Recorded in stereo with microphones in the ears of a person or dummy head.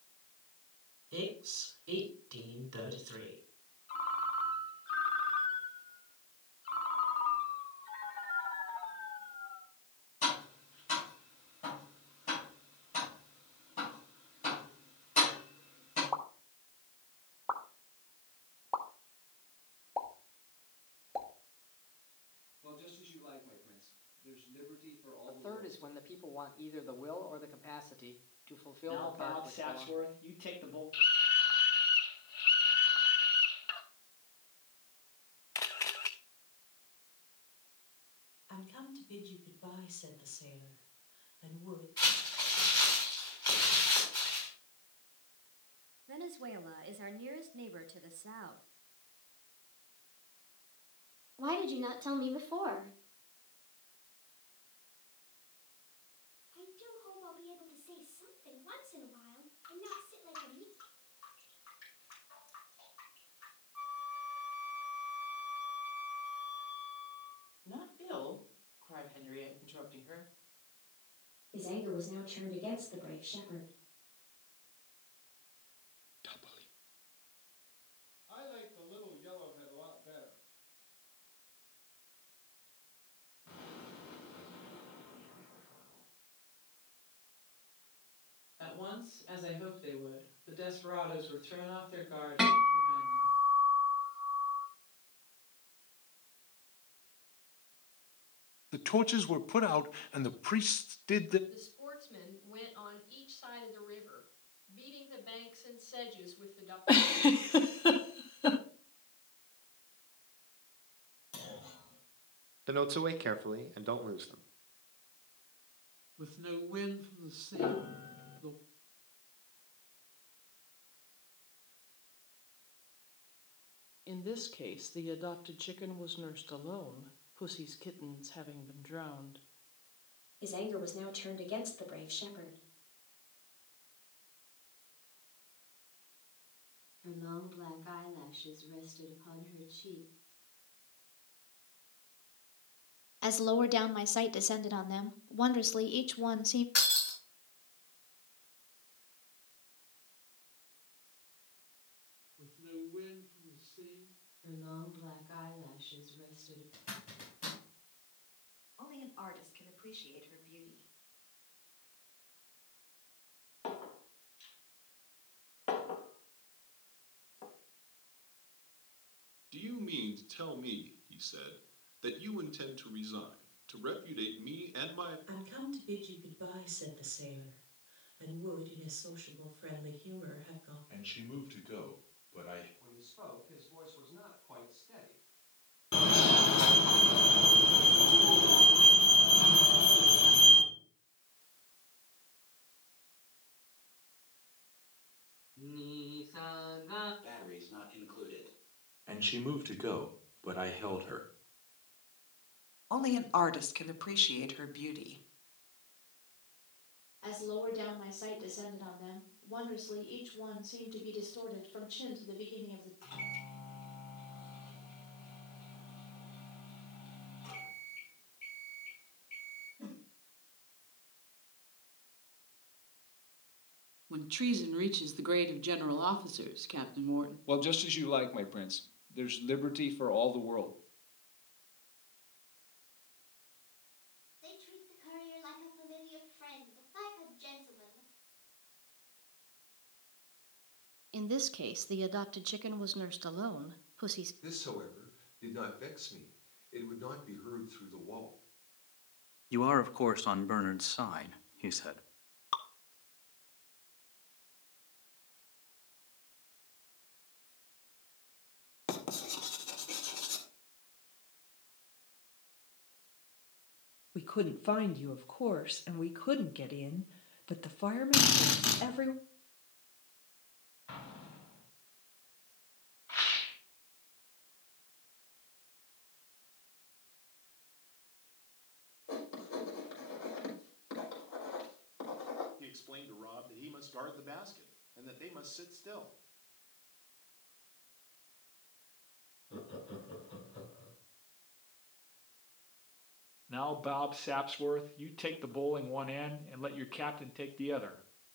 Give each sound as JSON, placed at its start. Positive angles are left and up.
{"t": 1.1, "sound": "a woman speaking", "side_deg": -65, "distance_m": 3.0}
{"t": 3.9, "sound": "a ringtone", "side_deg": 35, "distance_m": 2.0}
{"t": 10.2, "sound": "tapping", "side_deg": 40, "distance_m": 8.0}
{"t": 16.1, "sound": "a pop", "side_deg": -5, "distance_m": 1.0}
{"t": 22.6, "sound": "a man speaking", "side_deg": 40, "distance_m": 6.5}
{"t": 25.3, "sound": "a man speaking", "side_deg": 15, "distance_m": 1.2}
{"t": 28.9, "sound": "a man speaking", "side_deg": 45, "distance_m": 2.0}
{"t": 30.9, "sound": "a scream", "side_deg": 20, "distance_m": 1.9}
{"t": 35.5, "sound": "a camera shutter", "side_deg": 15, "distance_m": 0.6}
{"t": 38.5, "sound": "a woman speaking", "side_deg": 85, "distance_m": 5.0}
{"t": 42.0, "sound": "crumpling", "side_deg": 20, "distance_m": 6.5}
{"t": 46.1, "sound": "a woman speaking", "side_deg": -50, "distance_m": 0.7}
{"t": 51.4, "sound": "a woman speaking", "side_deg": -20, "distance_m": 1.4}
{"t": 56.5, "sound": "a woman speaking", "side_deg": 45, "distance_m": 7.5}
{"t": 59.6, "sound": "a running tap", "side_deg": 75, "distance_m": 5.5}
{"t": 63.8, "sound": "a flute", "side_deg": -5, "distance_m": 0.5}
{"t": 67.7, "sound": "a woman speaking", "side_deg": 50, "distance_m": 5.5}
{"t": 71.5, "sound": "a woman speaking", "side_deg": 40, "distance_m": 4.5}
{"t": 76.2, "sound": "whispering", "side_deg": 35, "distance_m": 0.9}
{"t": 78.3, "sound": "a woman speaking", "side_deg": 60, "distance_m": 7.0}
{"t": 83.5, "sound": "an explosion", "side_deg": 60, "distance_m": 7.0}
{"t": 88.6, "sound": "a woman speaking", "side_deg": 75, "distance_m": 5.5}
{"t": 92.4, "sound": "a guitar", "side_deg": -5, "distance_m": 1.8}
{"t": 98.7, "sound": "a man speaking", "side_deg": 45, "distance_m": 0.6}
{"t": 101.5, "sound": "a woman speaking", "side_deg": 85, "distance_m": 5.5}
{"t": 106.9, "sound": "a giggle", "side_deg": 20, "distance_m": 1.5}
{"t": 111.3, "sound": "a clunk", "side_deg": 75, "distance_m": 4.5}
{"t": 112.7, "sound": "a man speaking", "side_deg": -50, "distance_m": 0.6}
{"t": 116.2, "sound": "a man speaking", "side_deg": -70, "distance_m": 1.2}
{"t": 117.5, "sound": "a piano", "side_deg": 50, "distance_m": 1.7}
{"t": 124.1, "sound": "a woman speaking", "side_deg": 20, "distance_m": 0.6}
{"t": 130.4, "sound": "a woman speaking", "side_deg": 75, "distance_m": 5.0}
{"t": 137.0, "sound": "a woman speaking", "side_deg": 60, "distance_m": 8.0}
{"t": 143.2, "sound": "a woman speaking", "side_deg": 80, "distance_m": 1.0}
{"t": 146.8, "sound": "breaking glass", "side_deg": 50, "distance_m": 6.5}
{"t": 152.4, "sound": "a man speaking", "side_deg": -55, "distance_m": 3.0}
{"t": 154.4, "sound": "a woman speaking", "side_deg": 65, "distance_m": 4.0}
{"t": 156.7, "sound": "a zipper", "side_deg": 40, "distance_m": 7.0}
{"t": 158.8, "sound": "a woman speaking", "side_deg": 50, "distance_m": 4.5}
{"t": 163.6, "sound": "a clink", "side_deg": 30, "distance_m": 1.4}
{"t": 169.5, "sound": "a man speaking", "side_deg": -80, "distance_m": 1.2}
{"t": 175.3, "sound": "a woman speaking", "side_deg": -70, "distance_m": 3.0}
{"t": 180.9, "sound": "a man speaking", "side_deg": 35, "distance_m": 4.0}
{"t": 182.8, "sound": "a man speaking", "side_deg": -5, "distance_m": 4.5}
{"t": 185.9, "sound": "a fire alarm", "side_deg": 65, "distance_m": 2.0}
{"t": 195.6, "sound": "singing", "side_deg": 20, "distance_m": 7.5}
{"t": 197.2, "sound": "breathing", "side_deg": 45, "distance_m": 6.5}
{"t": 199.1, "sound": "a man speaking", "side_deg": -15, "distance_m": 1.1}
{"t": 202.9, "sound": "a woman speaking", "side_deg": 80, "distance_m": 1.5}
{"t": 207.2, "sound": "a woman speaking", "side_deg": 80, "distance_m": 3.0}
{"t": 213.0, "sound": "a microwave", "side_deg": 50, "distance_m": 5.5}
{"t": 219.8, "sound": "a whoosh", "side_deg": -10, "distance_m": 2.0}
{"t": 224.1, "sound": "a woman speaking", "side_deg": -75, "distance_m": 1.0}
{"t": 227.5, "sound": "a man speaking", "side_deg": 40, "distance_m": 1.0}
{"t": 234.4, "sound": "a woman speaking", "side_deg": 60, "distance_m": 4.0}
{"t": 241.1, "sound": "a woman speaking", "side_deg": -75, "distance_m": 0.6}
{"t": 244.4, "sound": "a man speaking", "side_deg": 60, "distance_m": 3.5}
{"t": 249.5, "sound": "a man speaking", "side_deg": 60, "distance_m": 0.6}
{"t": 252.5, "sound": "dripping", "side_deg": 65, "distance_m": 0.7}
{"t": 258.9, "sound": "writing", "side_deg": 75, "distance_m": 1.7}
{"t": 264.1, "sound": "a woman speaking", "side_deg": 40, "distance_m": 0.7}
{"t": 268.1, "sound": "a drill", "side_deg": 65, "distance_m": 1.4}
{"t": 270.9, "sound": "an explosion", "side_deg": 75, "distance_m": 5.0}
{"t": 273.1, "sound": "a rattle", "side_deg": 15, "distance_m": 3.5}
{"t": 279.1, "sound": "writing", "side_deg": 80, "distance_m": 4.5}
{"t": 282.6, "sound": "a man speaking", "side_deg": -15, "distance_m": 1.7}
{"t": 289.5, "sound": "laughter", "side_deg": 30, "distance_m": 5.0}
{"t": 293.5, "sound": "a man speaking", "side_deg": 0, "distance_m": 0.9}